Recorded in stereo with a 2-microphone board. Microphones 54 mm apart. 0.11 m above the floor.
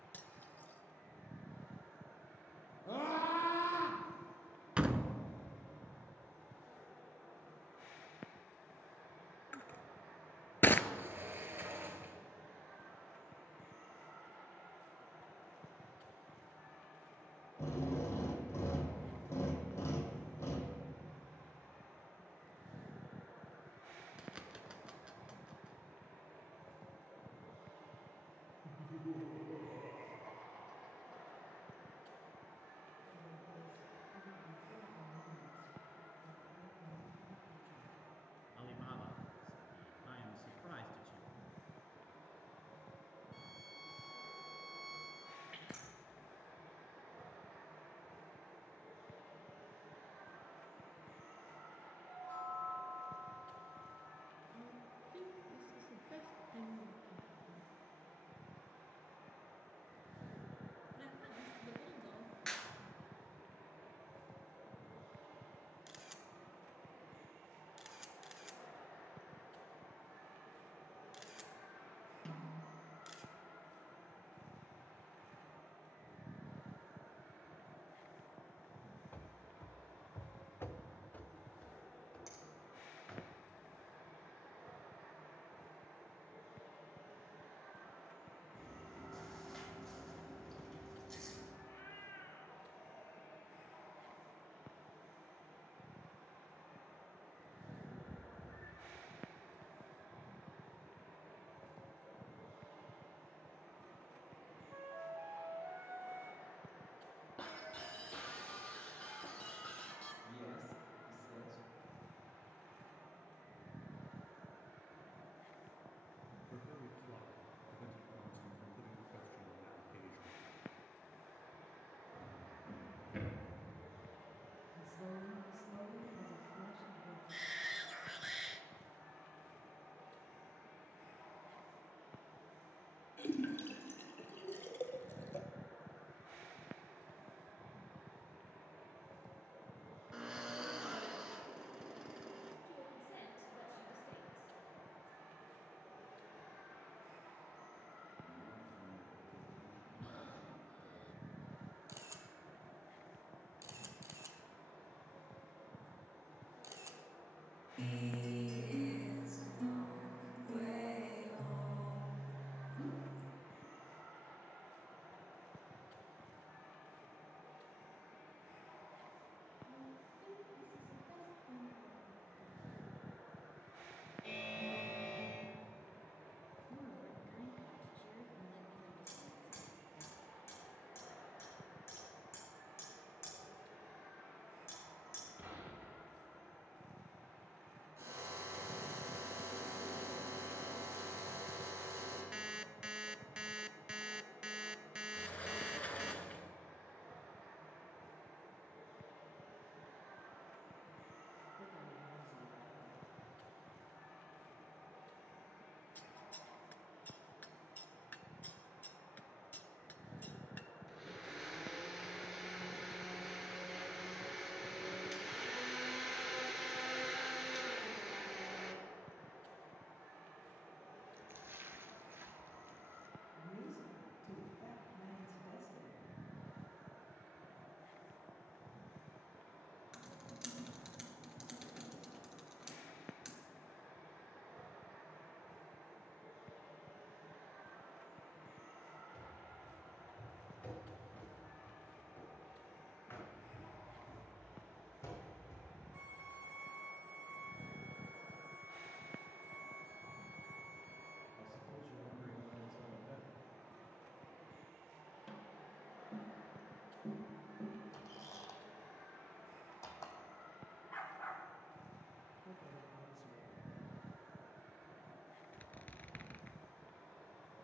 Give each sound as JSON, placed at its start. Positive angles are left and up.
{"t": 0.1, "sound": "cutlery clinking", "side_deg": 35, "distance_m": 0.8}
{"t": 2.9, "sound": "a scream", "side_deg": 65, "distance_m": 3.0}
{"t": 4.8, "sound": "a door slam", "side_deg": -20, "distance_m": 0.7}
{"t": 9.5, "sound": "crushing", "side_deg": 40, "distance_m": 0.5}
{"t": 10.9, "sound": "a sliding door", "side_deg": -45, "distance_m": 1.6}
{"t": 17.6, "sound": "a drill", "side_deg": 60, "distance_m": 1.9}
{"t": 24.2, "sound": "a bird", "side_deg": -20, "distance_m": 1.3}
{"t": 28.6, "sound": "laughter", "side_deg": -15, "distance_m": 4.0}
{"t": 33.0, "sound": "a woman speaking", "side_deg": -40, "distance_m": 4.5}
{"t": 38.5, "sound": "a man speaking", "side_deg": 20, "distance_m": 1.2}
{"t": 43.3, "sound": "a violin", "side_deg": 0, "distance_m": 1.1}
{"t": 45.5, "sound": "dripping", "side_deg": -15, "distance_m": 6.5}
{"t": 52.1, "sound": "a chime", "side_deg": 35, "distance_m": 6.5}
{"t": 54.5, "sound": "a woman speaking", "side_deg": -25, "distance_m": 1.4}
{"t": 61.0, "sound": "a woman speaking", "side_deg": -10, "distance_m": 1.7}
{"t": 62.5, "sound": "a clap", "side_deg": 10, "distance_m": 1.5}
{"t": 65.9, "sound": "a camera shutter", "side_deg": -10, "distance_m": 1.3}
{"t": 72.2, "sound": "a snare drum", "side_deg": 15, "distance_m": 2.5}
{"t": 79.1, "sound": "running footsteps", "side_deg": 35, "distance_m": 0.9}
{"t": 82.3, "sound": "a finger snap", "side_deg": -5, "distance_m": 5.5}
{"t": 88.6, "sound": "chewing", "side_deg": 10, "distance_m": 2.5}
{"t": 91.6, "sound": "a cat meowing", "side_deg": 60, "distance_m": 1.3}
{"t": 97.9, "sound": "a cat meowing", "side_deg": 75, "distance_m": 5.0}
{"t": 104.7, "sound": "a flute", "side_deg": -45, "distance_m": 1.4}
{"t": 107.4, "sound": "breaking glass", "side_deg": 25, "distance_m": 2.0}
{"t": 110.2, "sound": "a man speaking", "side_deg": -5, "distance_m": 5.5}
{"t": 116.5, "sound": "a man speaking", "side_deg": 35, "distance_m": 2.0}
{"t": 122.2, "sound": "a drawer", "side_deg": 0, "distance_m": 5.5}
{"t": 124.7, "sound": "a woman speaking", "side_deg": -5, "distance_m": 4.5}
{"t": 127.3, "sound": "a shout", "side_deg": -5, "distance_m": 1.5}
{"t": 133.2, "sound": "a splash", "side_deg": 40, "distance_m": 0.9}
{"t": 140.1, "sound": "a drill", "side_deg": -15, "distance_m": 1.6}
{"t": 142.7, "sound": "a woman speaking", "side_deg": 50, "distance_m": 3.0}
{"t": 148.2, "sound": "a man speaking", "side_deg": 35, "distance_m": 4.5}
{"t": 150.0, "sound": "breathing", "side_deg": 25, "distance_m": 0.7}
{"t": 151.9, "sound": "a camera shutter", "side_deg": -70, "distance_m": 1.3}
{"t": 157.8, "sound": "a guitar", "side_deg": -15, "distance_m": 2.5}
{"t": 162.8, "sound": "a whoosh", "side_deg": 5, "distance_m": 4.5}
{"t": 169.6, "sound": "a woman speaking", "side_deg": -30, "distance_m": 5.5}
{"t": 174.2, "sound": "a buzzer", "side_deg": 20, "distance_m": 6.5}
{"t": 176.7, "sound": "a woman speaking", "side_deg": 30, "distance_m": 1.8}
{"t": 179.1, "sound": "hammering", "side_deg": 55, "distance_m": 5.5}
{"t": 185.4, "sound": "a gunshot", "side_deg": -45, "distance_m": 4.5}
{"t": 188.0, "sound": "a drill", "side_deg": -65, "distance_m": 3.5}
{"t": 192.3, "sound": "an alarm clock", "side_deg": -20, "distance_m": 0.6}
{"t": 195.1, "sound": "a sliding door", "side_deg": 30, "distance_m": 1.0}
{"t": 201.6, "sound": "a man speaking", "side_deg": -70, "distance_m": 4.0}
{"t": 205.9, "sound": "scissors", "side_deg": 35, "distance_m": 0.6}
{"t": 210.9, "sound": "a blender", "side_deg": -5, "distance_m": 2.5}
{"t": 221.2, "sound": "a splash", "side_deg": -45, "distance_m": 0.8}
{"t": 223.3, "sound": "a woman speaking", "side_deg": 60, "distance_m": 5.5}
{"t": 229.9, "sound": "typing on a keyboard", "side_deg": -10, "distance_m": 2.0}
{"t": 239.1, "sound": "running footsteps", "side_deg": 15, "distance_m": 5.0}
{"t": 245.9, "sound": "a violin", "side_deg": -50, "distance_m": 4.0}
{"t": 251.3, "sound": "a man speaking", "side_deg": -10, "distance_m": 3.0}
{"t": 255.3, "sound": "tapping", "side_deg": 0, "distance_m": 3.0}
{"t": 257.9, "sound": "a squeak", "side_deg": 70, "distance_m": 1.8}
{"t": 260.9, "sound": "a dog barking", "side_deg": 40, "distance_m": 3.0}
{"t": 262.4, "sound": "a man speaking", "side_deg": 0, "distance_m": 3.0}
{"t": 265.5, "sound": "a squeak", "side_deg": 30, "distance_m": 0.6}